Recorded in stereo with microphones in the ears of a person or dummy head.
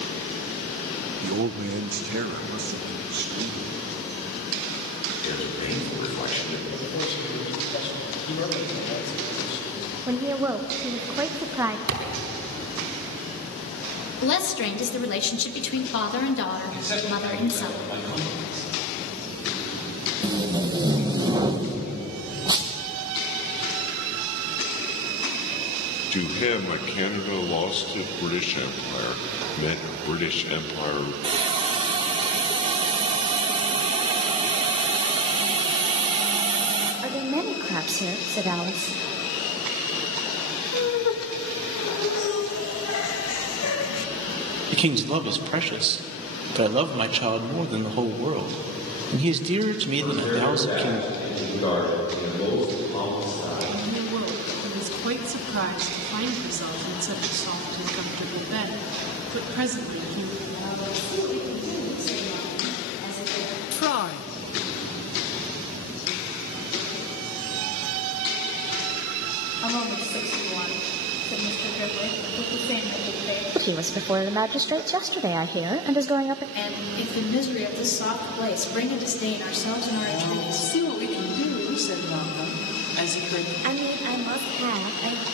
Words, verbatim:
The old man's terror must have been extreme. There's a painful reflection. When he awoke, he was quite surprised. Less strained is the relationship between father and daughter, mother and son. To him, a Canada lost to the British Empire meant a British Empire. Are there many crops here? Said Alice. The king's love is precious, but I love my child more than the whole world, and he is dearer to me than a thousand kingdoms. Quite surprised to find himself in such a soft and comfortable bed, but presently he try. I'm only sixty-one, said Mister Gridley, with the same little face. But he was before the magistrates yesterday, I hear, and is going up. And if the misery of this soft place bring a disdain ourselves and our retreats, see what we can do, said Malcolm. As he could. I mean, I must have. I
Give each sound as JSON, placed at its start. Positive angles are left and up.
{"t": 1.2, "sound": "a man speaking", "side_deg": -55, "distance_m": 0.7}
{"t": 5.2, "sound": "a man speaking", "side_deg": 35, "distance_m": 3.5}
{"t": 6.7, "sound": "a man speaking", "side_deg": 65, "distance_m": 8.0}
{"t": 10.1, "sound": "a woman speaking", "side_deg": -15, "distance_m": 1.0}
{"t": 11.9, "sound": "a thud", "side_deg": -75, "distance_m": 3.5}
{"t": 14.2, "sound": "a woman speaking", "side_deg": 75, "distance_m": 2.5}
{"t": 16.7, "sound": "a man speaking", "side_deg": 10, "distance_m": 8.5}
{"t": 20.2, "sound": "tape being pulled", "side_deg": -25, "distance_m": 1.3}
{"t": 26.1, "sound": "a man speaking", "side_deg": 40, "distance_m": 1.5}
{"t": 31.2, "sound": "a hiss", "side_deg": -35, "distance_m": 2.0}
{"t": 37.0, "sound": "a woman speaking", "side_deg": -20, "distance_m": 1.0}
{"t": 40.7, "sound": "laughter", "side_deg": 80, "distance_m": 1.8}
{"t": 44.7, "sound": "a man speaking", "side_deg": -30, "distance_m": 1.3}
{"t": 50.0, "sound": "a man speaking", "side_deg": 20, "distance_m": 7.5}
{"t": 53.7, "sound": "a woman speaking", "side_deg": -80, "distance_m": 2.0}
{"t": 60.4, "sound": "a woman speaking", "side_deg": 50, "distance_m": 8.0}
{"t": 63.7, "sound": "a woman speaking", "side_deg": 70, "distance_m": 0.8}
{"t": 69.6, "sound": "a woman speaking", "side_deg": 15, "distance_m": 3.0}
{"t": 73.5, "sound": "a woman speaking", "side_deg": -20, "distance_m": 0.6}
{"t": 76.5, "sound": "a woman speaking", "side_deg": 75, "distance_m": 3.5}
{"t": 80.0, "sound": "a woman speaking", "side_deg": 70, "distance_m": 3.0}
{"t": 83.6, "sound": "a woman speaking", "side_deg": -50, "distance_m": 1.1}